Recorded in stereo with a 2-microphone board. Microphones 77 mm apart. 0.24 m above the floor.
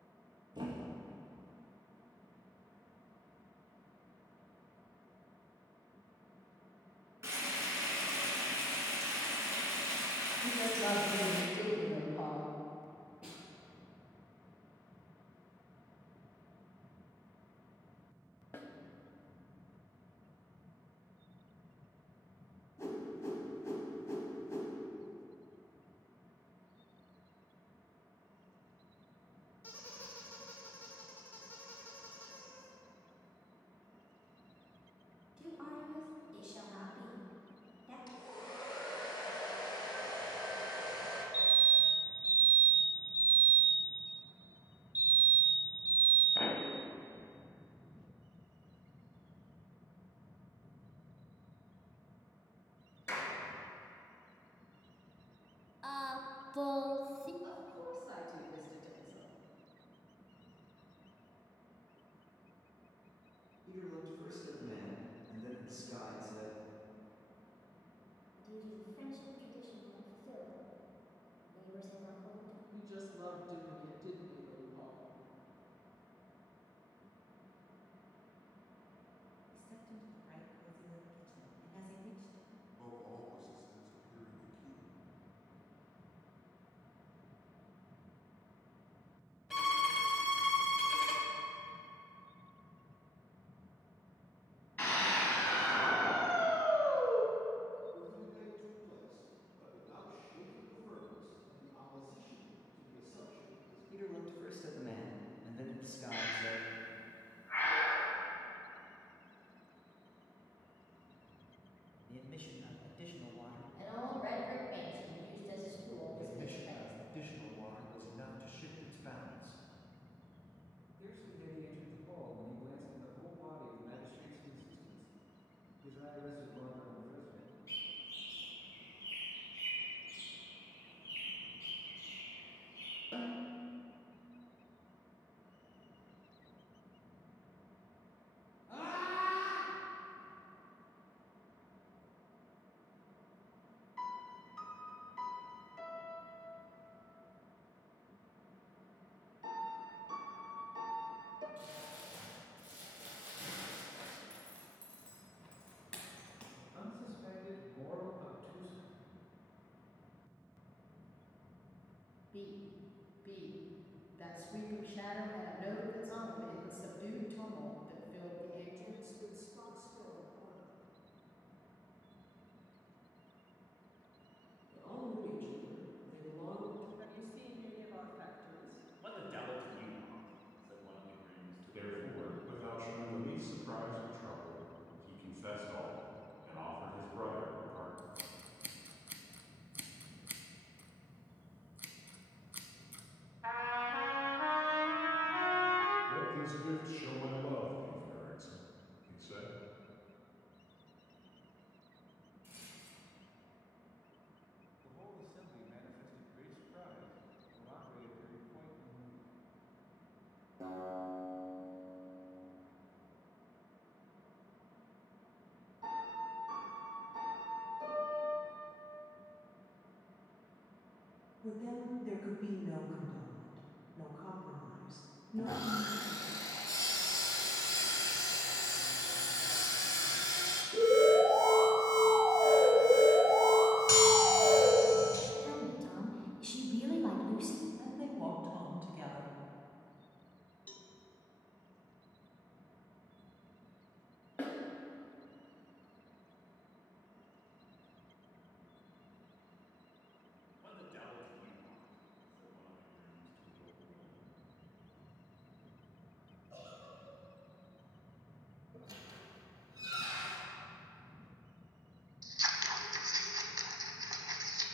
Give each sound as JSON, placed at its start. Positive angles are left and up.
{"t": 0.5, "sound": "a thud", "side_deg": -85, "distance_m": 1.6}
{"t": 7.2, "sound": "frying", "side_deg": -35, "distance_m": 2.0}
{"t": 10.4, "sound": "a woman speaking", "side_deg": 40, "distance_m": 1.2}
{"t": 13.2, "sound": "a snare drum", "side_deg": -15, "distance_m": 2.5}
{"t": 18.5, "sound": "a snare drum", "side_deg": 30, "distance_m": 0.7}
{"t": 22.8, "sound": "a whoosh", "side_deg": 40, "distance_m": 1.2}
{"t": 29.6, "sound": "a squeak", "side_deg": 25, "distance_m": 1.3}
{"t": 35.4, "sound": "a woman speaking", "side_deg": -10, "distance_m": 1.8}
{"t": 38.1, "sound": "a hair dryer", "side_deg": 75, "distance_m": 1.5}
{"t": 41.3, "sound": "a fire alarm", "side_deg": -25, "distance_m": 2.0}
{"t": 46.4, "sound": "a pop", "side_deg": 30, "distance_m": 0.5}
{"t": 53.1, "sound": "a clap", "side_deg": 35, "distance_m": 2.0}
{"t": 55.8, "sound": "singing", "side_deg": 0, "distance_m": 0.6}
{"t": 57.4, "sound": "a woman speaking", "side_deg": -70, "distance_m": 2.5}
{"t": 63.7, "sound": "a man speaking", "side_deg": -55, "distance_m": 2.5}
{"t": 68.4, "sound": "a woman speaking", "side_deg": 55, "distance_m": 2.0}
{"t": 72.7, "sound": "a woman speaking", "side_deg": -55, "distance_m": 2.0}
{"t": 79.5, "sound": "a woman speaking", "side_deg": 15, "distance_m": 1.6}
{"t": 82.7, "sound": "a man speaking", "side_deg": -5, "distance_m": 1.4}
{"t": 89.5, "sound": "a violin", "side_deg": -5, "distance_m": 1.4}
{"t": 94.8, "sound": "a scream", "side_deg": 25, "distance_m": 1.9}
{"t": 97.9, "sound": "a man speaking", "side_deg": 10, "distance_m": 2.0}
{"t": 103.9, "sound": "a man speaking", "side_deg": 20, "distance_m": 1.1}
{"t": 106.1, "sound": "breathing", "side_deg": 25, "distance_m": 0.9}
{"t": 112.1, "sound": "a man speaking", "side_deg": 20, "distance_m": 0.9}
{"t": 113.7, "sound": "a woman speaking", "side_deg": 35, "distance_m": 1.8}
{"t": 116.1, "sound": "a man speaking", "side_deg": 25, "distance_m": 1.2}
{"t": 121.0, "sound": "a man speaking", "side_deg": -35, "distance_m": 2.5}
{"t": 127.7, "sound": "a bird", "side_deg": 45, "distance_m": 1.6}
{"t": 133.1, "sound": "a snare drum", "side_deg": 20, "distance_m": 1.5}
{"t": 138.7, "sound": "a scream", "side_deg": 25, "distance_m": 2.0}
{"t": 144.0, "sound": "a piano", "side_deg": 10, "distance_m": 0.6}
{"t": 149.4, "sound": "a piano", "side_deg": -85, "distance_m": 0.9}
{"t": 151.6, "sound": "crumpling", "side_deg": -20, "distance_m": 2.0}
{"t": 154.3, "sound": "a zipper", "side_deg": 15, "distance_m": 1.4}
{"t": 156.6, "sound": "a man speaking", "side_deg": -35, "distance_m": 2.5}
{"t": 162.3, "sound": "a woman speaking", "side_deg": 25, "distance_m": 1.7}
{"t": 168.8, "sound": "a woman speaking", "side_deg": -40, "distance_m": 2.0}
{"t": 174.7, "sound": "a woman speaking", "side_deg": 30, "distance_m": 2.5}
{"t": 177.0, "sound": "a woman speaking", "side_deg": -30, "distance_m": 1.1}
{"t": 179.0, "sound": "a man speaking", "side_deg": -15, "distance_m": 1.0}
{"t": 181.7, "sound": "a man speaking", "side_deg": -35, "distance_m": 2.0}
{"t": 188.0, "sound": "scissors", "side_deg": -25, "distance_m": 0.5}
{"t": 193.4, "sound": "a trumpet", "side_deg": -40, "distance_m": 0.9}
{"t": 196.1, "sound": "a man speaking", "side_deg": 45, "distance_m": 1.7}
{"t": 202.4, "sound": "a rattle", "side_deg": -30, "distance_m": 1.4}
{"t": 204.8, "sound": "a man speaking", "side_deg": -15, "distance_m": 0.9}
{"t": 210.6, "sound": "a guitar", "side_deg": -45, "distance_m": 1.6}
{"t": 215.8, "sound": "a piano", "side_deg": -75, "distance_m": 2.5}
{"t": 221.4, "sound": "a woman speaking", "side_deg": 5, "distance_m": 1.6}
{"t": 225.4, "sound": "sawing", "side_deg": 50, "distance_m": 0.9}
{"t": 230.7, "sound": "an alarm", "side_deg": -55, "distance_m": 2.5}
{"t": 233.9, "sound": "a chime", "side_deg": 50, "distance_m": 0.7}
{"t": 235.4, "sound": "a woman speaking", "side_deg": 10, "distance_m": 1.3}
{"t": 237.8, "sound": "a woman speaking", "side_deg": -25, "distance_m": 1.4}
{"t": 240.7, "sound": "a cowbell", "side_deg": 20, "distance_m": 0.6}
{"t": 244.4, "sound": "a snare drum", "side_deg": 25, "distance_m": 1.3}
{"t": 250.6, "sound": "a man speaking", "side_deg": 30, "distance_m": 1.7}
{"t": 256.5, "sound": "a giggle", "side_deg": -35, "distance_m": 1.3}
{"t": 258.7, "sound": "a squeak", "side_deg": -65, "distance_m": 1.2}
{"t": 262.2, "sound": "scissors", "side_deg": -55, "distance_m": 0.5}